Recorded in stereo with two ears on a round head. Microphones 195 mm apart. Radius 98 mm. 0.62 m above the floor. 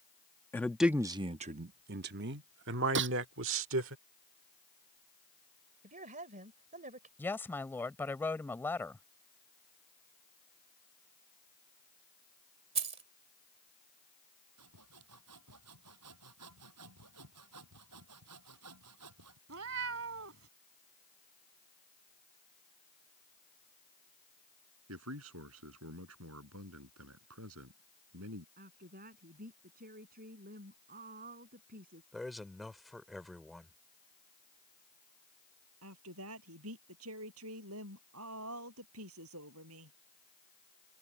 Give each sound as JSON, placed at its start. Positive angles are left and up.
{"t": 0.5, "sound": "a man speaking", "side_deg": 10}
{"t": 3.0, "sound": "a gunshot", "side_deg": -60}
{"t": 5.8, "sound": "a man speaking", "side_deg": -40}
{"t": 7.2, "sound": "a woman speaking", "side_deg": 10}
{"t": 12.8, "sound": "keys jangling", "side_deg": -30}
{"t": 14.6, "sound": "sawing", "side_deg": -90}
{"t": 19.5, "sound": "a cat meowing", "side_deg": -65}
{"t": 24.9, "sound": "a man speaking", "side_deg": -70}
{"t": 28.6, "sound": "a woman speaking", "side_deg": -45}
{"t": 32.1, "sound": "a man speaking", "side_deg": 0}
{"t": 35.8, "sound": "a woman speaking", "side_deg": -75}